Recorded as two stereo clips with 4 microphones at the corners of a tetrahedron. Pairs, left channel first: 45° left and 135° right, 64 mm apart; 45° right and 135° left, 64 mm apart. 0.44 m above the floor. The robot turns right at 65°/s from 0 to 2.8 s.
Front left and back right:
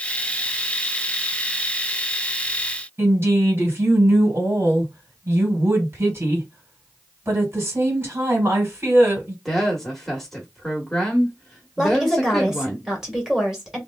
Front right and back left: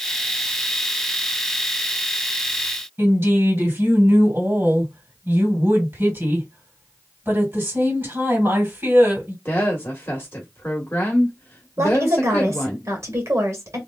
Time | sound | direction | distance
3.0 | a woman speaking | straight behind | 2.5 m
9.4 | a woman speaking | 40° right | 1.1 m
11.8 | a woman speaking | 145° left | 1.5 m